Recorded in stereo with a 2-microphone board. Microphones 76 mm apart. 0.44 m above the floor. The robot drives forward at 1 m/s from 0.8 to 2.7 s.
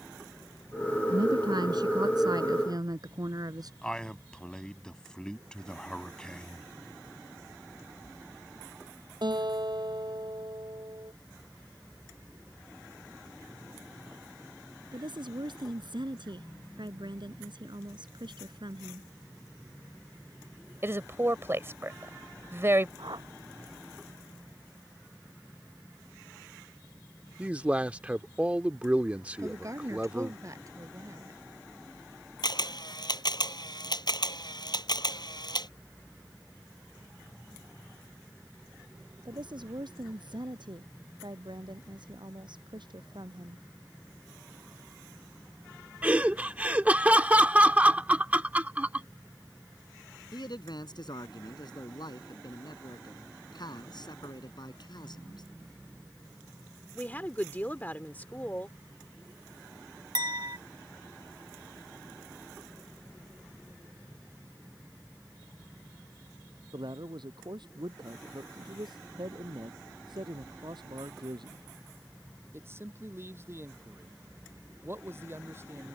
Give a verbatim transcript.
Another time she caught sight of him at the corner of his... I have played the flute to the hurricane. But this is worse than insanity, cried Brandon as he almost pushed her from him. It is a poor place, Bertha. Very poor. These last have all the brilliancy of a clever... But this is worse than insanity, cried Brandon as he almost pushed her from him. He had advanced his argument as though life had been a network of paths separated by chasms. We had a good deal about him in school. The latter was a coarse woodcut of a pugilist's head and neck set in a crossbar jersey. It simply leaves the inquiry. What was the understanding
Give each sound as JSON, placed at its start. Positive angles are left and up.
{"t": 1.1, "sound": "a woman speaking", "side_deg": -70}
{"t": 3.8, "sound": "a man speaking", "side_deg": 10}
{"t": 9.2, "sound": "a guitar", "side_deg": -70}
{"t": 14.9, "sound": "a woman speaking", "side_deg": -80}
{"t": 20.8, "sound": "a woman speaking", "side_deg": -35}
{"t": 23.0, "sound": "a whoosh", "side_deg": -70}
{"t": 27.4, "sound": "a man speaking", "side_deg": -20}
{"t": 29.4, "sound": "a woman speaking", "side_deg": -45}
{"t": 32.4, "sound": "a camera shutter", "side_deg": 65}
{"t": 39.2, "sound": "a woman speaking", "side_deg": -75}
{"t": 46.0, "sound": "laughter", "side_deg": -20}
{"t": 50.3, "sound": "a man speaking", "side_deg": 65}
{"t": 57.0, "sound": "a woman speaking", "side_deg": 20}
{"t": 60.1, "sound": "a clink", "side_deg": -60}
{"t": 66.7, "sound": "a man speaking", "side_deg": -75}
{"t": 72.5, "sound": "a man speaking", "side_deg": -30}